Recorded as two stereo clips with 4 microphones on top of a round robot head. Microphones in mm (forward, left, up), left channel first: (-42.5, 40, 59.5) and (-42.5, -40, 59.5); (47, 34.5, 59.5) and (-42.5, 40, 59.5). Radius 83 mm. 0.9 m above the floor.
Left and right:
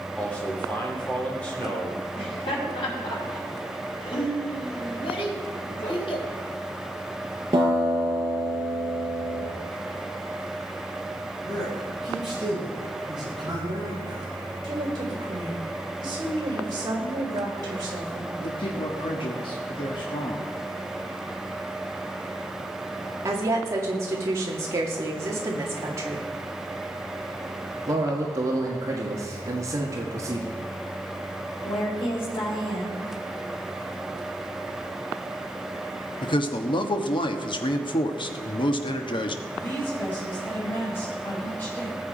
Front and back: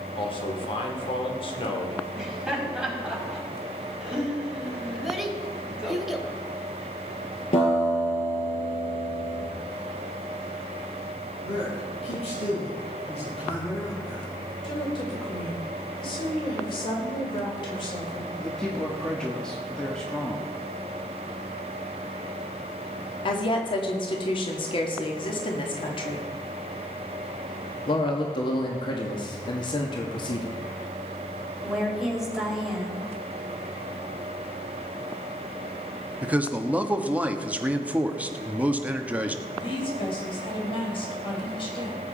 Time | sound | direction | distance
0.1 | a man speaking | 15° left | 3 m
2.1 | laughter | 90° left | 5.5 m
4.9 | a child speaking | 90° left | 3 m
7.5 | a guitar | 30° right | 4.5 m
11.4 | a man speaking | 5° right | 7 m
14.6 | a woman speaking | 45° right | 4 m
18.4 | a man speaking | 80° left | 1.5 m
23.2 | a woman speaking | 30° right | 2 m
27.9 | a man speaking | 35° right | 1.6 m
31.6 | a woman speaking | 90° left | 5 m
36.2 | a man speaking | 100° left | 1.3 m
39.6 | a woman speaking | 20° left | 4.5 m